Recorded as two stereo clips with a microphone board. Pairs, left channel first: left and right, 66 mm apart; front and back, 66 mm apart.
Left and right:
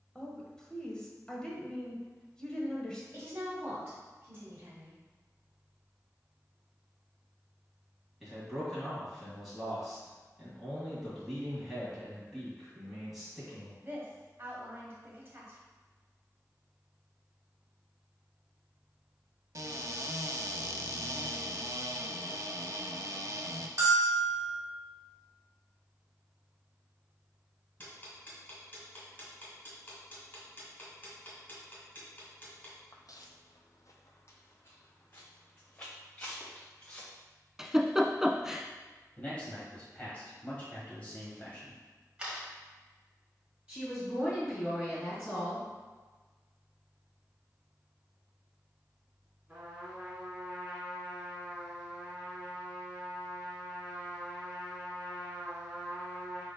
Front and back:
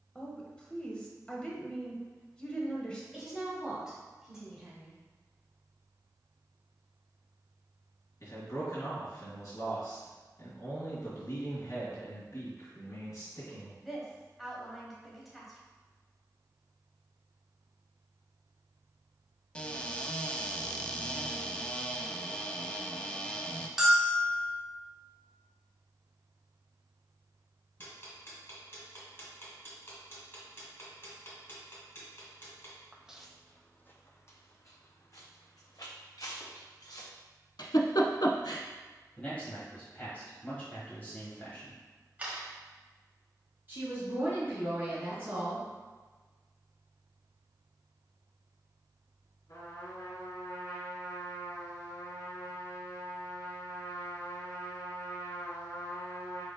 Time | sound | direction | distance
0.1 | a woman speaking | 40° left | 0.9 m
3.1 | a woman speaking | 105° right | 1.4 m
8.2 | a man speaking | straight ahead | 1.7 m
13.8 | a woman speaking | 90° right | 1.3 m
19.6 | a cupboard door | 70° right | 0.5 m
23.8 | a bell | 95° right | 1.2 m
27.8 | ticking | 40° left | 2.0 m
32.9 | footsteps | 110° left | 0.6 m
37.6 | a giggle | 5° right | 0.5 m
39.2 | a man speaking | 45° left | 1.4 m
42.2 | a camera shutter | 145° right | 1.3 m
43.7 | a woman speaking | 145° right | 1.8 m
49.5 | a trumpet | 20° right | 2 m